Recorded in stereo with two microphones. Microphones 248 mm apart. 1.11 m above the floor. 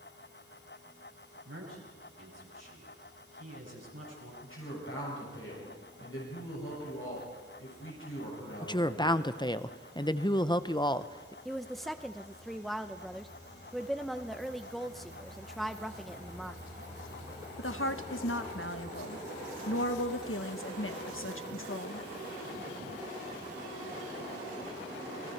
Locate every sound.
1.4 s a man speaking: 80° right, 6.5 m
4.4 s a woman speaking: 55° left (ahead or behind), 7 m
8.6 s a woman speaking: 20° left (ahead or behind), 0.6 m
11.4 s a woman speaking: centre (ahead or behind), 0.7 m
17.6 s a woman speaking: 55° left (ahead or behind), 1.1 m